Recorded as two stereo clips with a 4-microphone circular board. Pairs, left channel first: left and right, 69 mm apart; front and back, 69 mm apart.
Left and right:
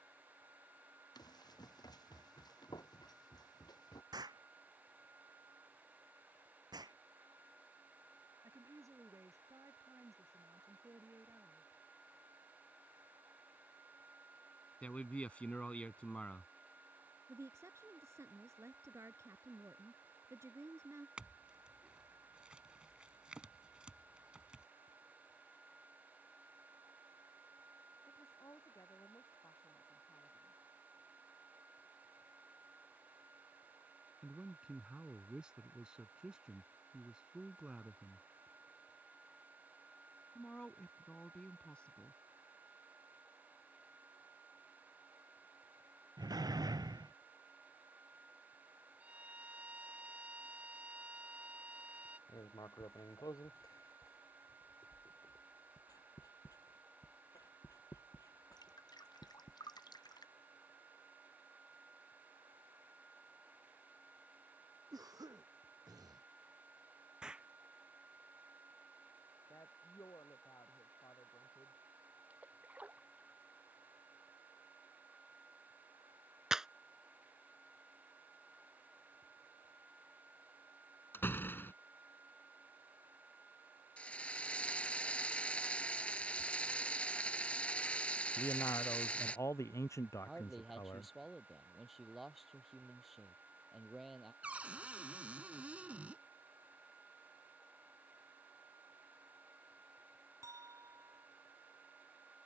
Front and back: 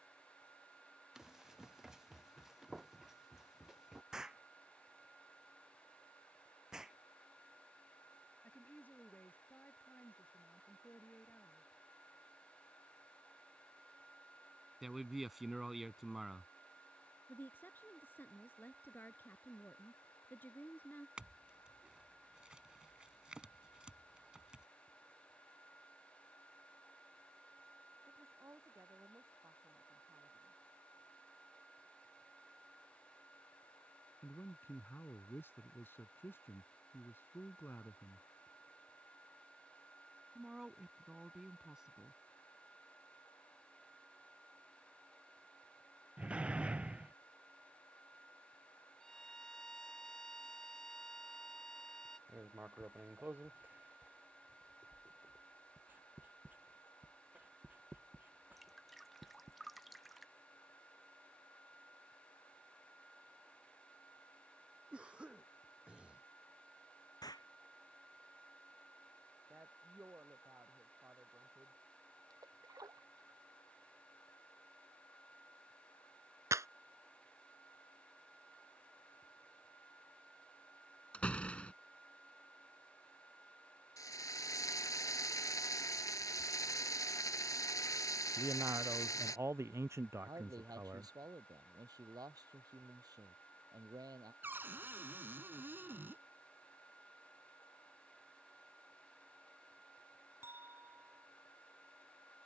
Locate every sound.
1.1 s running footsteps: 95° left
4.1 s an explosion: 100° right
8.4 s a woman speaking: 60° right
14.8 s a man speaking: 100° left
17.3 s a woman speaking: 55° right
21.2 s a clink: 135° right
28.1 s a woman speaking: 130° left
34.2 s a man speaking: 20° right
40.4 s a woman speaking: 120° left
46.2 s a door slam: 110° right
49.0 s a violin: 70° right
52.3 s writing: 115° left
58.6 s dripping: 90° left
64.9 s a cough: 105° right
67.2 s an explosion: 15° right
69.5 s a woman speaking: 125° left
72.3 s a splash: 160° right
76.5 s a clap: 170° right
81.1 s a door slam: 60° left
84.0 s a drill: 20° left
88.4 s a man speaking: 130° left
90.2 s a man speaking: straight behind
94.4 s a cupboard door: 145° right
100.4 s a clink: 125° right